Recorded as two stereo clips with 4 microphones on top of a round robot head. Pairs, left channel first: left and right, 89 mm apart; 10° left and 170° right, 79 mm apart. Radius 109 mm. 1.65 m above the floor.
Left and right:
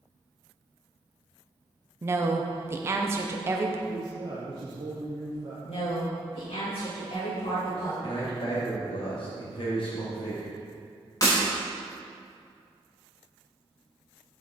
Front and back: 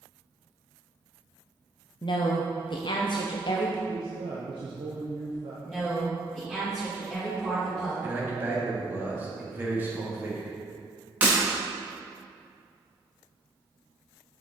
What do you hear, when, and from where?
2.0 s a woman speaking: 30° right, 0.8 m
3.9 s a man speaking: 140° right, 0.9 m
5.7 s a woman speaking: 95° left, 3 m
8.0 s a man speaking: 125° left, 2.5 m
11.2 s breaking glass: 135° left, 1.0 m